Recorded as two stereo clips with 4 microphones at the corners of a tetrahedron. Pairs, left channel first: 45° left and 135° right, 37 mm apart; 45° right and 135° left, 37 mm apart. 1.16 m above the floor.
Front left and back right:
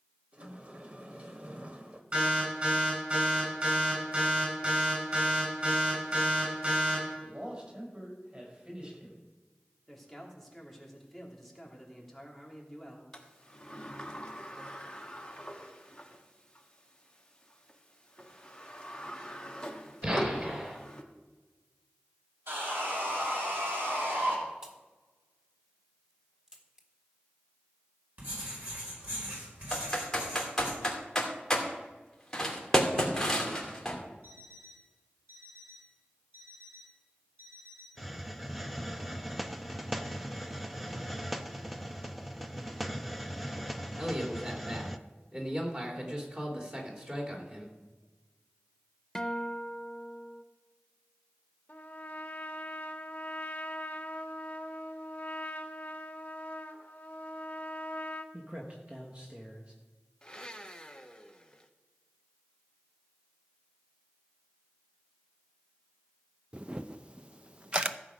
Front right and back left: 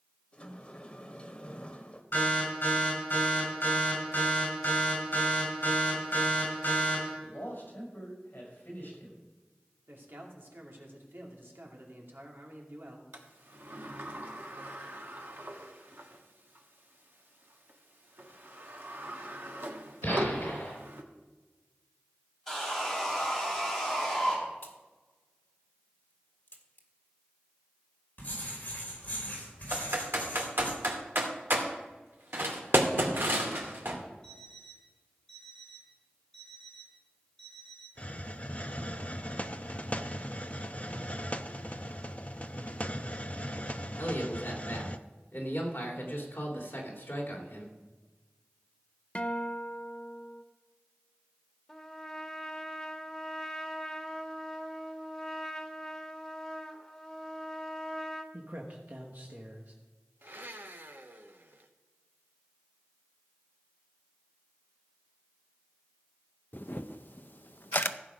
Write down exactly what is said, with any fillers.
Walsh's temper had finished him. Their scouts and skirmishers had failed to discover that the entire army of Duel Elliot was at bat, and the umpire had just called the second strike on him. He crept downstairs.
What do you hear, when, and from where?
0.3 s a sliding door: 95° right, 1.3 m
2.1 s an alarm: 80° right, 7 m
7.2 s a man speaking: 75° right, 6 m
9.9 s a man speaking: 135° left, 2.5 m
13.1 s a sliding door: 120° left, 1.3 m
20.0 s a gunshot: 65° right, 4 m
22.5 s sawing: 130° right, 3 m
24.6 s a crack: 60° right, 1.6 m
28.2 s writing: 90° right, 5 m
29.7 s typing on a keyboard: 125° left, 2.5 m
34.2 s an alarm clock: 115° right, 6 m
38.0 s a hiss: 45° right, 0.5 m
44.0 s a man speaking: 75° right, 3 m
49.1 s a guitar: 20° right, 0.8 m
51.7 s a trumpet: 30° left, 1.2 m
58.3 s a man speaking: 175° left, 1.3 m
60.2 s a blender: 115° left, 0.9 m
66.5 s a camera shutter: 75° right, 0.5 m